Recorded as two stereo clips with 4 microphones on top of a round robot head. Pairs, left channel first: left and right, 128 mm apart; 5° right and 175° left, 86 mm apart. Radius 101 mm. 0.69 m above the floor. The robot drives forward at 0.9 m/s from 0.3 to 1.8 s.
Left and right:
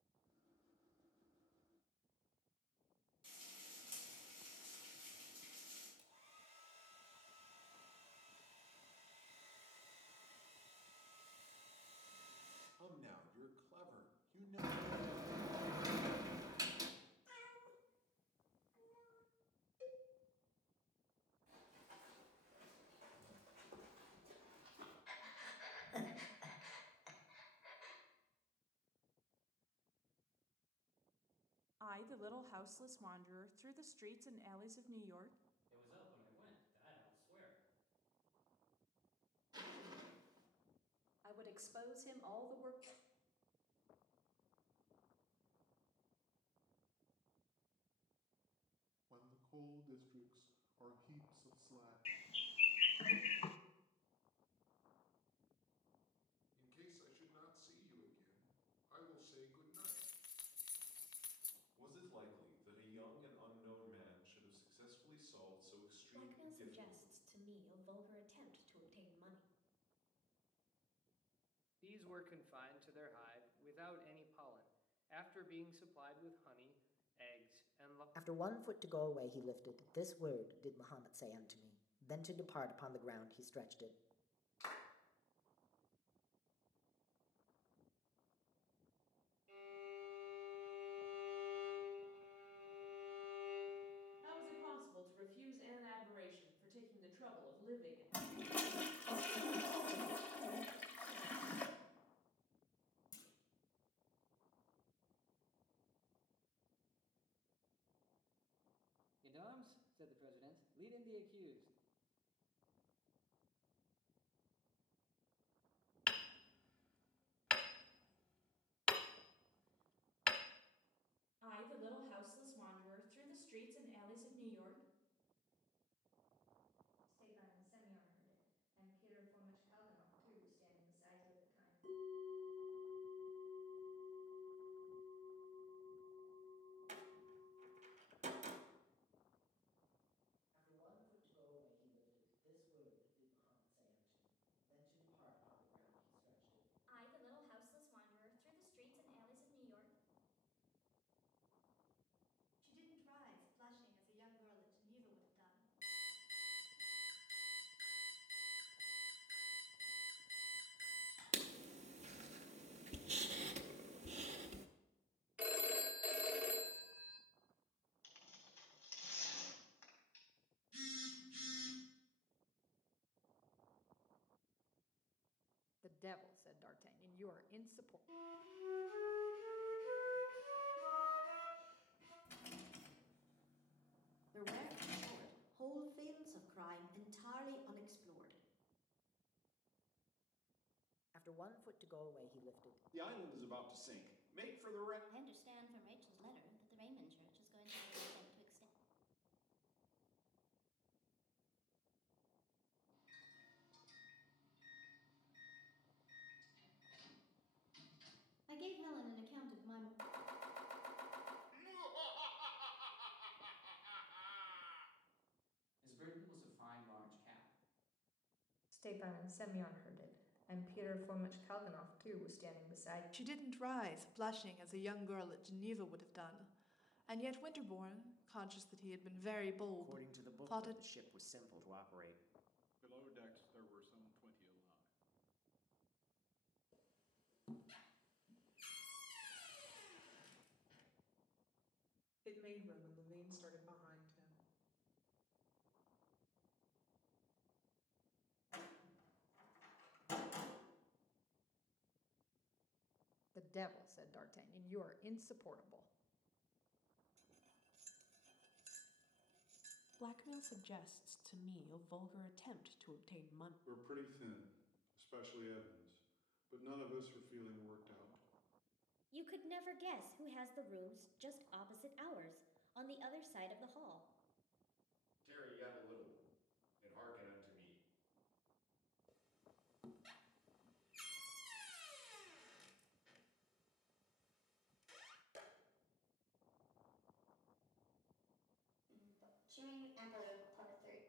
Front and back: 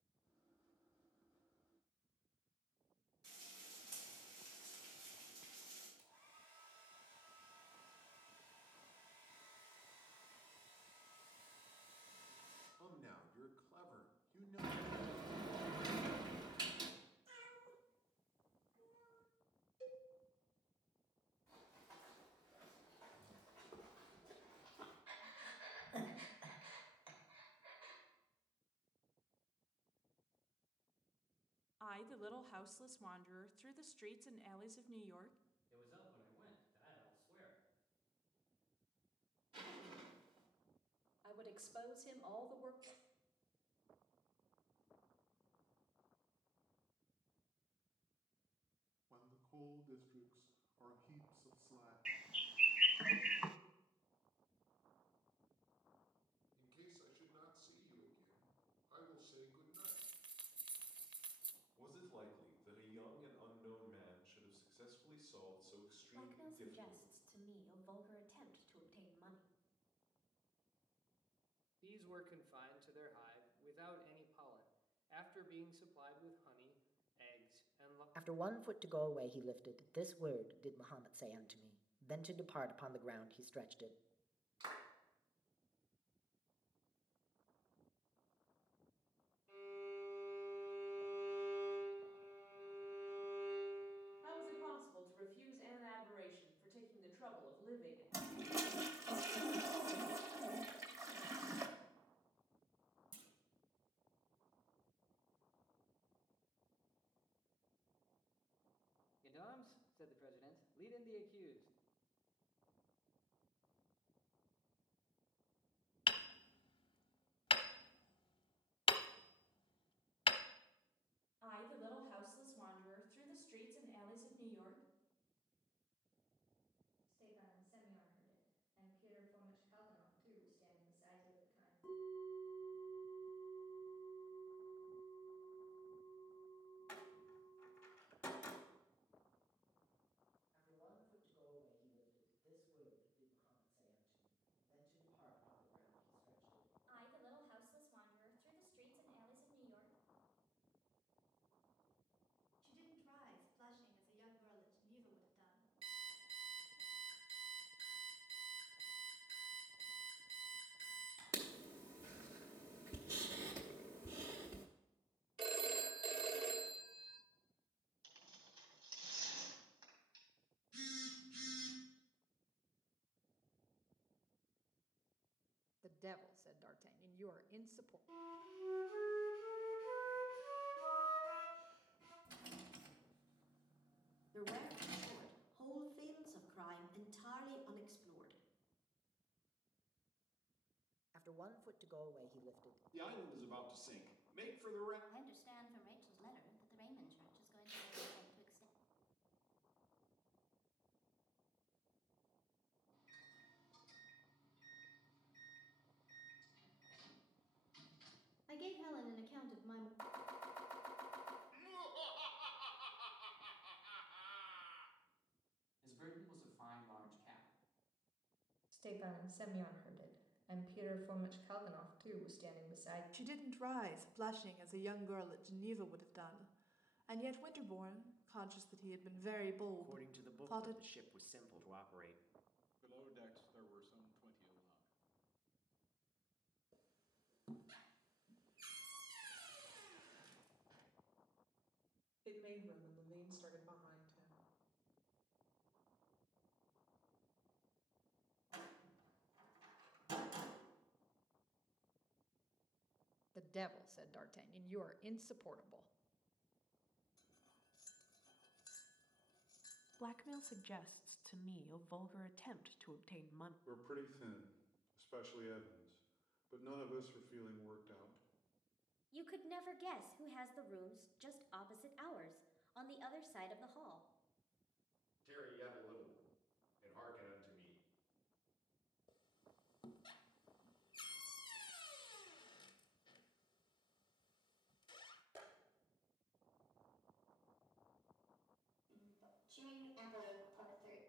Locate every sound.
3.2 s frying: 140° right, 5.5 m
6.0 s a hair dryer: 115° right, 2.0 m
12.8 s a man speaking: 110° right, 1.3 m
14.6 s a sliding door: 150° right, 1.1 m
17.2 s a cat meowing: 170° left, 3 m
19.8 s a cowbell: 165° right, 2 m
21.5 s running footsteps: 120° right, 4 m; by 25.0 s 140° right, 2.5 m
25.1 s breathing: straight behind, 2.5 m
31.8 s a woman speaking: 95° right, 0.5 m
35.7 s a man speaking: 125° right, 3.5 m
39.5 s a zipper: 150° right, 1.4 m
41.2 s a woman speaking: 155° right, 1.6 m
42.8 s tearing paper: 145° left, 2.5 m
49.1 s a man speaking: 135° right, 0.8 m
52.0 s a bird: 100° left, 0.6 m
56.6 s a man speaking: 155° left, 3.5 m
59.7 s keys jangling: 150° left, 0.8 m
61.8 s a man speaking: 140° right, 4 m
66.1 s a woman speaking: 115° right, 1.9 m
71.8 s a man speaking: 170° right, 1.1 m
78.2 s a man speaking: 115° left, 0.6 m
84.6 s a clap: 155° left, 2.5 m
89.5 s a violin: 105° right, 3.5 m
94.2 s a woman speaking: 110° right, 6 m
98.1 s a toilet flushing: 160° left, 1.2 m
100.7 s tapping: 155° right, 2.5 m
103.1 s a clunk: 155° left, 1.2 m
109.2 s a man speaking: 75° right, 0.7 m
116.1 s hammering: 10° left, 0.6 m
121.4 s a woman speaking: 110° right, 5 m
127.1 s a woman speaking: 155° right, 4 m
131.8 s a bell: 120° right, 4.5 m
136.9 s a door slam: 80° right, 1.1 m
140.5 s a man speaking: 130° right, 5.5 m
146.9 s a woman speaking: 175° right, 4 m
152.6 s a woman speaking: 135° right, 4.5 m
155.8 s an alarm clock: 160° right, 5.5 m
161.3 s writing: 125° right, 0.8 m
165.4 s a phone ringing: 170° right, 1.3 m
168.0 s tearing paper: 165° left, 3 m
170.7 s a phone buzzing: 135° right, 5 m
175.8 s a woman speaking: 155° left, 0.7 m
178.1 s a flute: 140° right, 5 m
182.2 s a rattle: 160° left, 2.0 m
184.3 s a woman speaking: 150° right, 2 m
191.1 s a man speaking: 150° left, 0.7 m
192.9 s a man speaking: 150° right, 2.0 m
195.1 s a woman speaking: 75° right, 1.1 m
197.7 s tape being pulled: 130° right, 6 m
202.9 s a microwave: 145° right, 4 m
208.5 s a woman speaking: 140° right, 2.5 m
210.0 s chopping: 120° right, 3 m
211.5 s laughter: 150° right, 2.5 m
215.8 s a man speaking: 145° right, 5.5 m
218.7 s a woman speaking: 160° left, 1.2 m
223.1 s a woman speaking: 175° left, 0.7 m
229.8 s a man speaking: 130° right, 0.8 m
232.8 s a man speaking: 165° right, 1.4 m
236.7 s a squeak: 140° left, 1.4 m
242.2 s a woman speaking: 170° right, 3 m
248.5 s a door slam: 160° left, 3 m
253.3 s a woman speaking: 75° left, 0.5 m
257.2 s cutlery clinking: 55° right, 0.6 m
260.0 s a woman speaking: 65° left, 0.6 m
263.6 s a man speaking: 135° right, 2.5 m
269.1 s a woman speaking: 100° right, 0.8 m
275.2 s a man speaking: 135° right, 6 m
279.1 s a squeak: straight ahead, 0.6 m
285.4 s tapping: 115° right, 5 m
288.9 s chewing: 150° right, 1.8 m